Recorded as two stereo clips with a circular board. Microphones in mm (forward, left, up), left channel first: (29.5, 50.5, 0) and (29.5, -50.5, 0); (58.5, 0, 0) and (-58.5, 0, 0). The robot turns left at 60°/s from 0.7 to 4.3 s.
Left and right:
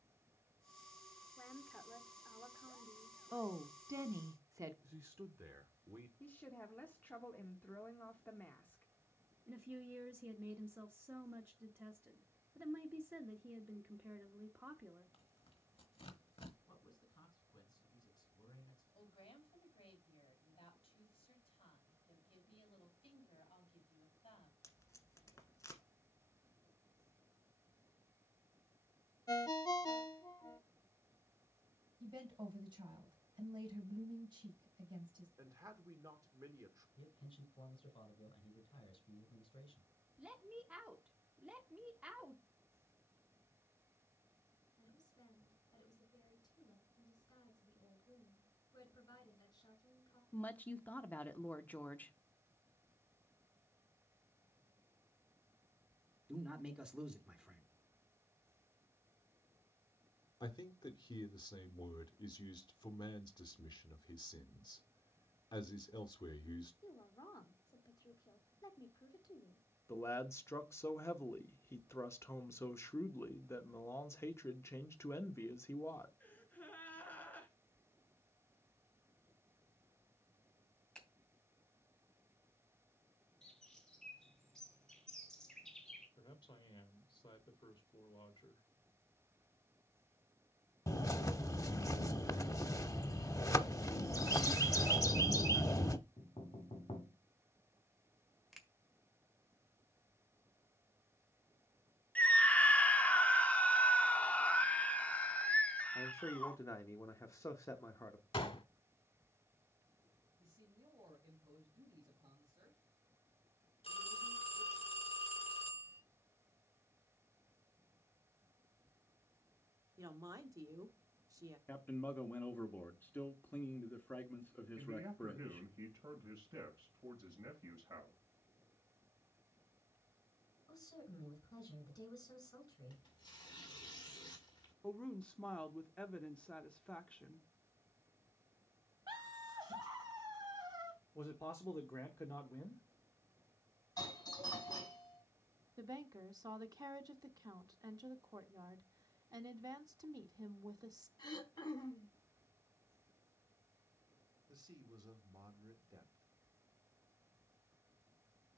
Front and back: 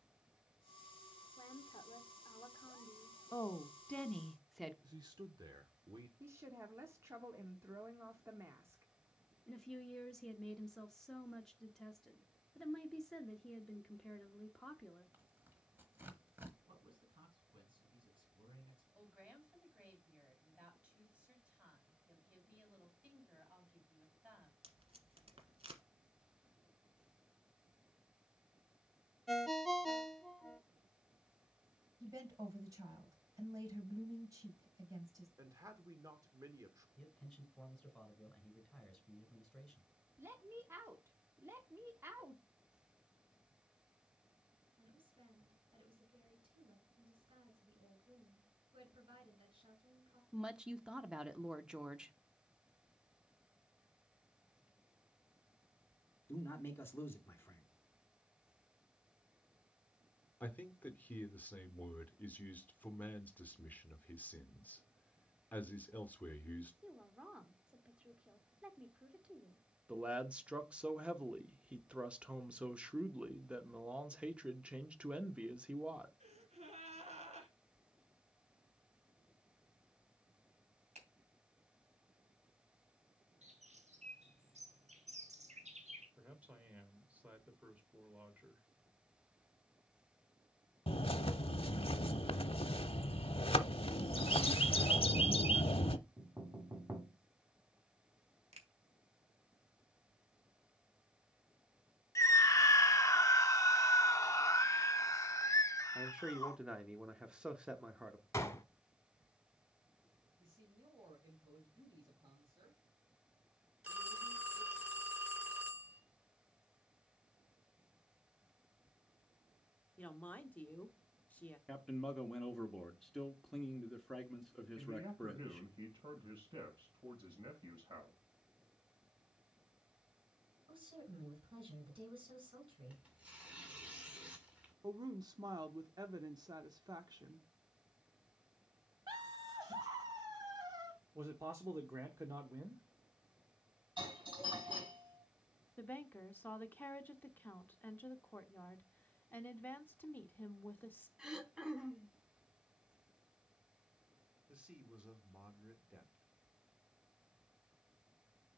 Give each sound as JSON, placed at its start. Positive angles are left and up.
{"t": 1.4, "sound": "a woman speaking", "azimuth_deg": 25, "distance_m": 1.2}
{"t": 3.3, "sound": "a woman speaking", "azimuth_deg": -30, "distance_m": 0.7}
{"t": 4.8, "sound": "a man speaking", "azimuth_deg": -145, "distance_m": 1.0}
{"t": 6.2, "sound": "a woman speaking", "azimuth_deg": 140, "distance_m": 1.1}
{"t": 9.5, "sound": "a woman speaking", "azimuth_deg": -75, "distance_m": 0.8}
{"t": 15.1, "sound": "tearing paper", "azimuth_deg": 110, "distance_m": 1.2}
{"t": 16.7, "sound": "a man speaking", "azimuth_deg": 135, "distance_m": 5.0}
{"t": 18.9, "sound": "a woman speaking", "azimuth_deg": 100, "distance_m": 3.5}
{"t": 24.6, "sound": "tape being pulled", "azimuth_deg": 150, "distance_m": 1.3}
{"t": 29.3, "sound": "a ringtone", "azimuth_deg": 90, "distance_m": 0.6}
{"t": 32.0, "sound": "a woman speaking", "azimuth_deg": -125, "distance_m": 3.5}
{"t": 35.4, "sound": "a man speaking", "azimuth_deg": -130, "distance_m": 1.3}
{"t": 37.0, "sound": "a man speaking", "azimuth_deg": 85, "distance_m": 2.5}
{"t": 40.2, "sound": "a woman speaking", "azimuth_deg": -150, "distance_m": 0.9}
{"t": 44.8, "sound": "a woman speaking", "azimuth_deg": 135, "distance_m": 5.0}
{"t": 50.3, "sound": "a woman speaking", "azimuth_deg": 110, "distance_m": 0.7}
{"t": 56.3, "sound": "a man speaking", "azimuth_deg": -25, "distance_m": 1.2}
{"t": 60.4, "sound": "a man speaking", "azimuth_deg": 70, "distance_m": 1.0}
{"t": 66.8, "sound": "a woman speaking", "azimuth_deg": 100, "distance_m": 1.5}
{"t": 69.9, "sound": "a man speaking", "azimuth_deg": 110, "distance_m": 0.8}
{"t": 76.2, "sound": "a gasp", "azimuth_deg": 165, "distance_m": 1.4}
{"t": 81.0, "sound": "a finger snap", "azimuth_deg": 170, "distance_m": 2.0}
{"t": 83.4, "sound": "a bird", "azimuth_deg": 175, "distance_m": 2.0}
{"t": 86.2, "sound": "a man speaking", "azimuth_deg": 105, "distance_m": 1.8}
{"t": 90.9, "sound": "a bird", "azimuth_deg": 35, "distance_m": 0.7}
{"t": 96.2, "sound": "knocking", "azimuth_deg": 105, "distance_m": 2.5}
{"t": 98.5, "sound": "a finger snap", "azimuth_deg": -175, "distance_m": 1.5}
{"t": 102.2, "sound": "a scream", "azimuth_deg": 25, "distance_m": 0.8}
{"t": 106.0, "sound": "a man speaking", "azimuth_deg": 105, "distance_m": 0.8}
{"t": 108.3, "sound": "a gunshot", "azimuth_deg": 65, "distance_m": 0.9}
{"t": 110.4, "sound": "a man speaking", "azimuth_deg": -130, "distance_m": 3.0}
{"t": 113.8, "sound": "a phone ringing", "azimuth_deg": 105, "distance_m": 3.5}
{"t": 120.0, "sound": "a woman speaking", "azimuth_deg": -70, "distance_m": 1.0}
{"t": 121.7, "sound": "a man speaking", "azimuth_deg": 80, "distance_m": 0.9}
{"t": 124.8, "sound": "a man speaking", "azimuth_deg": -140, "distance_m": 3.0}
{"t": 130.7, "sound": "a woman speaking", "azimuth_deg": 140, "distance_m": 5.0}
{"t": 132.9, "sound": "tearing paper", "azimuth_deg": 105, "distance_m": 2.0}
{"t": 134.8, "sound": "a woman speaking", "azimuth_deg": 160, "distance_m": 0.7}
{"t": 139.1, "sound": "laughter", "azimuth_deg": -130, "distance_m": 2.5}
{"t": 141.2, "sound": "a man speaking", "azimuth_deg": 130, "distance_m": 1.0}
{"t": 144.0, "sound": "a doorbell", "azimuth_deg": 140, "distance_m": 5.0}
{"t": 145.8, "sound": "a woman speaking", "azimuth_deg": -65, "distance_m": 0.8}
{"t": 151.2, "sound": "throat clearing", "azimuth_deg": 100, "distance_m": 0.9}
{"t": 154.5, "sound": "a man speaking", "azimuth_deg": -105, "distance_m": 1.4}